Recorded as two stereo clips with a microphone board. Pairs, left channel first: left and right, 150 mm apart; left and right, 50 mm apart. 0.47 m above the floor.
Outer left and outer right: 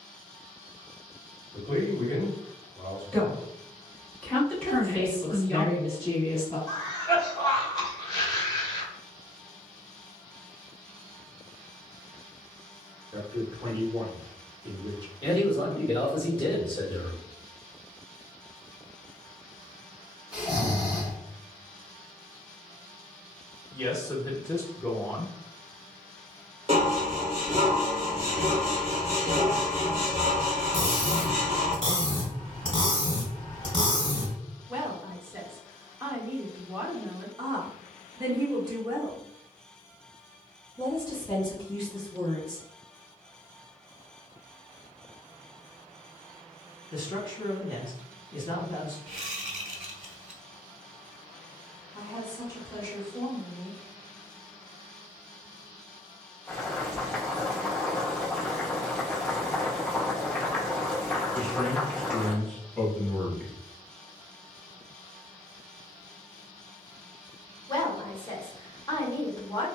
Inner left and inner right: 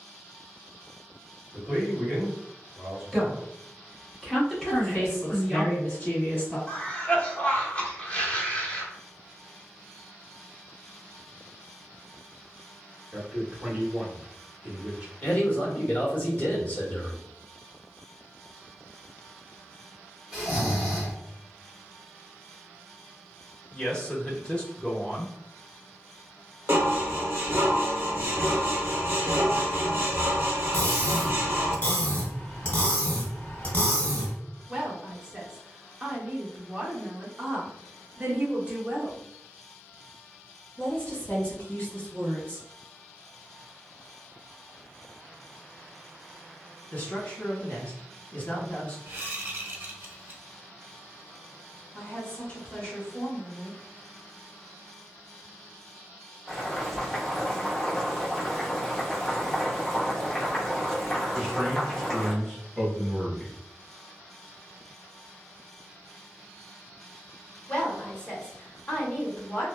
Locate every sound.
1.5 s a man speaking: 15° left (ahead or behind), 1.5 m
3.1 s a woman speaking: 10° left (ahead or behind), 1.2 m
4.7 s a woman speaking: 35° left (ahead or behind), 1.7 m
6.7 s a cough: 25° left (ahead or behind), 0.8 m
13.1 s a man speaking: 30° right (ahead or behind), 0.8 m
15.2 s a man speaking: 35° left (ahead or behind), 1.1 m
20.3 s snoring: 10° right (ahead or behind), 1.6 m
23.7 s a man speaking: 20° left (ahead or behind), 0.8 m
26.7 s dishes clattering: 45° right (ahead or behind), 0.8 m
30.7 s cutlery clinking: 45° left (ahead or behind), 1.3 m
34.7 s a woman speaking: 15° right (ahead or behind), 0.7 m
37.4 s a woman speaking: 25° right (ahead or behind), 0.8 m
40.8 s a woman speaking: 35° left (ahead or behind), 1.7 m
46.9 s a man speaking: 35° left (ahead or behind), 1.7 m
49.1 s a whoosh: 50° right (ahead or behind), 0.7 m
51.9 s a woman speaking: 25° left (ahead or behind), 1.2 m
56.5 s boiling: 15° left (ahead or behind), 1.1 m
61.3 s a man speaking: 5° left (ahead or behind), 0.9 m
67.7 s a woman speaking: 25° left (ahead or behind), 1.4 m